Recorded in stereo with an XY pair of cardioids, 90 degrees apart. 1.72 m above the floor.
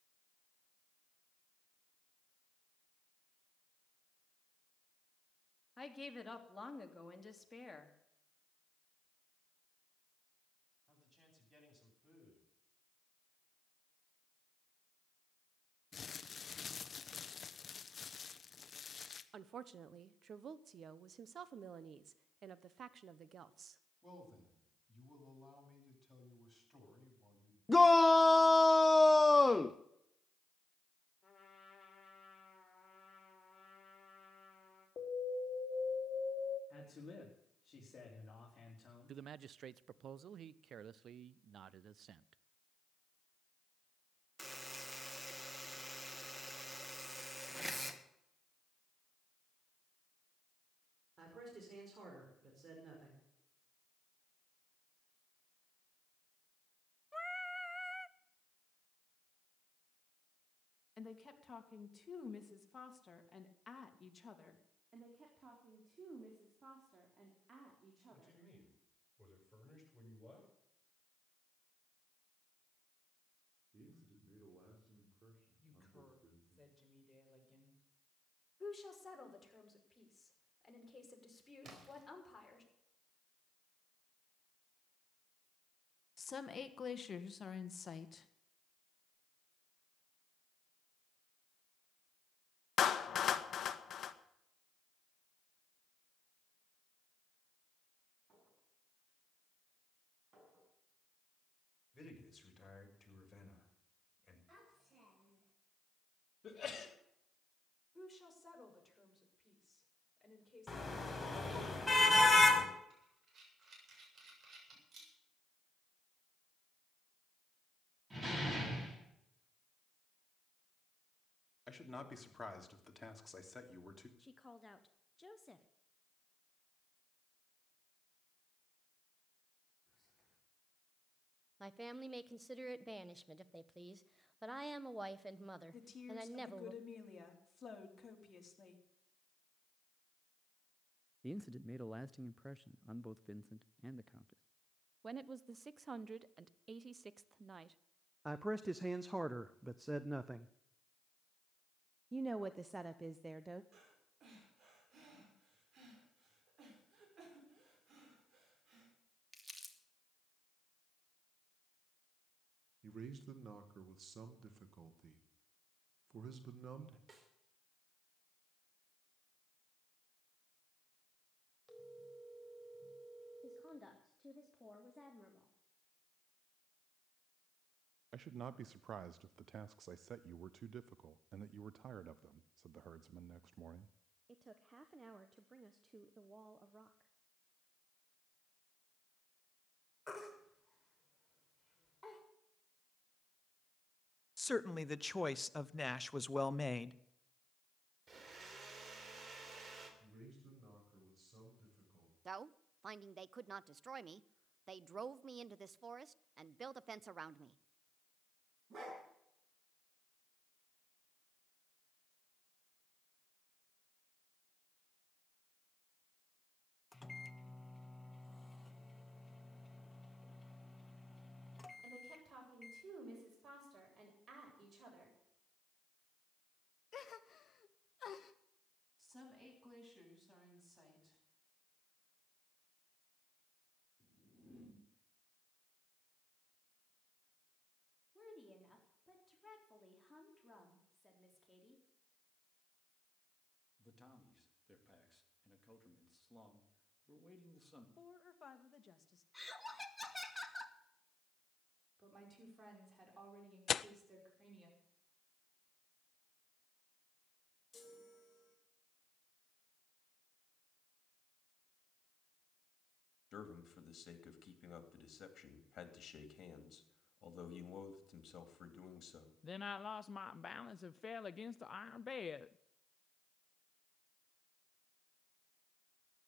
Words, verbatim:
I gave it up long ago in despair. How's the chance of getting some food? Unfortunately, Trivulzio was himself a Milanese and of the faction of the Guelphs. Well then, you will allow me to tell you a story while you... Goal! Had to live, she said in an offhand tone. To the magistrate's proposal, he carelessly nodded assent. I pressed his hands harder, but said nothing. And they kept talking to Missus Foster and at each other. And they kept talking to Missus Foster and at each other. What do you mean? Was it furnished when you what? The incident made a lasting impression. You cur, said Jimmy Dale again. Who shall settle the terms of peace? And in case of dispute, what umpires? Some eight glaciers are in sight. Vidigus retired to Ravenna, and who shall settle the terms of peace? And in case of... I should not be surprised if the tasks I set you were too... She called out, Joseph. My family may consider it banishment, if they please, but I am a wife and mother, the tears and I never of the good Amelia flowed copiously. The incident made a lasting impression on both Vincent and the Countess. When it was the six hundred eighty-sixth night, I pressed his hands harder, but said nothing. You know what the setup is there, don't you? He raised the knocker with some difficulty, for his benumbed... His conduct to his poor was admirable. I should not be surprised if the tasks I set you were too difficult, and that you were tired of them, said the herdsman next morning. It took half an hour to bring us to the wall of rock. Certainly the choice of Nash was well made. He raised the knocker with some difficulty. So, finding they could not destroy me, they drove me into this forest and built a fence around me. And they kept talking to Missus Foster and at each other. Some eight glaciers are in sight. Worthy enough, but dreadfully humdrum, said Miss Katie. The Tommies, their packs, and accoutrements slung, were waiting the sun. Four or five of the justice. But my two friends had already encased their crania. Dervham, for the sake of keeping up the deception, had to shake hands, although he loathed himself for doing so. Then I lost my balance and fell against the iron bed.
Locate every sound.
5.8 s a woman speaking: 15° left, 3 m
10.9 s a man speaking: 20° right, 9.5 m
15.9 s crumpling: 40° left, 1.2 m
19.3 s a woman speaking: 65° right, 1.1 m
24.0 s a man speaking: 5° right, 10 m
27.7 s a shout: 10° left, 0.8 m
31.2 s a trumpet: 25° left, 4.5 m
35.0 s an alarm: 45° left, 3.5 m
36.7 s a man speaking: 35° left, 4.5 m
39.1 s a man speaking: 70° right, 0.5 m
44.4 s a buzzer: 10° right, 2 m
51.2 s a man speaking: 55° right, 5 m
57.1 s singing: straight ahead, 0.6 m
61.0 s a woman speaking: 30° left, 3 m
64.9 s a woman speaking: 45° right, 3.5 m
68.1 s a man speaking: 5° right, 10 m
73.7 s a man speaking: 50° right, 4 m
75.6 s a woman speaking: straight ahead, 6 m
78.6 s a woman speaking: 15° left, 6 m
81.6 s a splash: 65° right, 4.5 m
86.2 s a woman speaking: 45° left, 1.5 m
92.8 s a clap: 60° left, 1.3 m
98.3 s a clink: 60° right, 8 m
101.9 s a man speaking: 25° left, 6.5 m
104.5 s a child speaking: 35° right, 8.5 m
106.4 s a sneeze: 50° left, 4 m
108.0 s a woman speaking: 5° left, 6 m
110.7 s a car horn: 10° left, 5 m
112.9 s breathing: 60° right, 7.5 m
118.1 s a door slam: 25° right, 9 m
121.7 s a man speaking: 15° left, 3 m
124.2 s a woman speaking: 15° left, 1.1 m
129.9 s whispering: 15° left, 4.5 m
131.6 s a woman speaking: 15° right, 1.3 m
135.7 s a woman speaking: 35° left, 4 m
141.2 s a man speaking: 10° right, 0.5 m
145.0 s a woman speaking: 40° right, 0.9 m
148.2 s a man speaking: 15° right, 0.7 m
152.1 s a woman speaking: 25° right, 0.7 m
153.7 s breathing: 65° right, 7 m
159.3 s crumpling: 15° right, 3 m
162.8 s a man speaking: 65° right, 1.7 m
167.1 s a snare drum: 45° right, 4 m
171.7 s a phone ringing: 10° right, 4 m
173.4 s a woman speaking: 5° left, 3 m
178.1 s a man speaking: 70° right, 0.5 m
184.3 s a woman speaking: 35° right, 1.2 m
190.1 s a baby crying: 10° left, 4.5 m
194.4 s a man speaking: 15° left, 0.8 m
198.1 s a blender: 50° right, 3.5 m
200.0 s a man speaking: 50° right, 7.5 m
202.2 s a woman speaking: 50° right, 0.6 m
208.7 s a dog barking: 65° right, 8 m
216.9 s a microwave: 15° left, 0.8 m
221.8 s a woman speaking: 55° right, 8 m
226.9 s a gasp: 55° left, 1.2 m
229.0 s a woman speaking: 15° right, 10 m
234.0 s a whoosh: 15° left, 5 m
238.2 s a woman speaking: 5° left, 4.5 m
243.8 s a man speaking: 5° right, 3.5 m
248.0 s a woman speaking: 40° left, 2 m
249.3 s laughter: straight ahead, 2.5 m
252.0 s a woman speaking: 35° right, 5.5 m
253.7 s tearing paper: 50° left, 0.5 m
257.7 s a chime: 30° left, 3.5 m
263.3 s a man speaking: 60° left, 3 m
269.4 s a woman speaking: 35° left, 0.5 m